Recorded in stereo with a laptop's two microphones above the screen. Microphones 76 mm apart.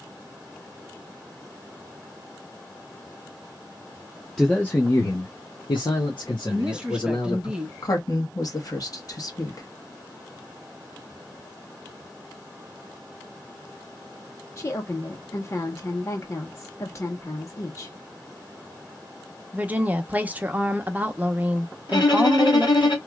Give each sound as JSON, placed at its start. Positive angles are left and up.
{"t": 4.4, "sound": "a man speaking", "side_deg": 5, "distance_m": 0.8}
{"t": 6.5, "sound": "a woman speaking", "side_deg": -10, "distance_m": 1.1}
{"t": 7.8, "sound": "a woman speaking", "side_deg": 50, "distance_m": 1.4}
{"t": 14.6, "sound": "a woman speaking", "side_deg": 40, "distance_m": 1.7}
{"t": 19.5, "sound": "a woman speaking", "side_deg": -20, "distance_m": 0.9}
{"t": 21.9, "sound": "a violin", "side_deg": 75, "distance_m": 1.4}